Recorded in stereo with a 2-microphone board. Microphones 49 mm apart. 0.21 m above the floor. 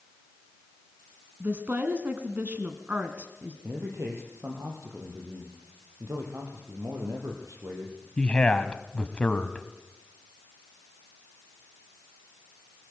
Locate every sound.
1.4 s a woman speaking: 40° right (ahead or behind), 2.0 m
3.6 s a man speaking: 80° right, 5.5 m
8.2 s a man speaking: 25° left (ahead or behind), 1.5 m